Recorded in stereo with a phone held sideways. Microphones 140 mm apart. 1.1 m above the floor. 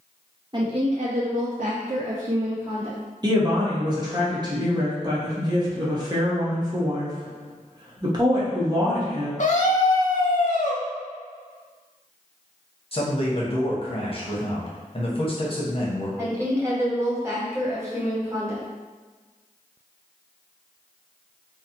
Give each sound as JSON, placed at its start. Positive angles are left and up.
{"t": 0.5, "sound": "a woman speaking", "side_deg": -30, "distance_m": 0.5}
{"t": 3.2, "sound": "a woman speaking", "side_deg": -30, "distance_m": 0.8}
{"t": 9.4, "sound": "a scream", "side_deg": 60, "distance_m": 0.9}
{"t": 12.9, "sound": "a man speaking", "side_deg": 40, "distance_m": 0.8}
{"t": 16.2, "sound": "a woman speaking", "side_deg": -20, "distance_m": 1.1}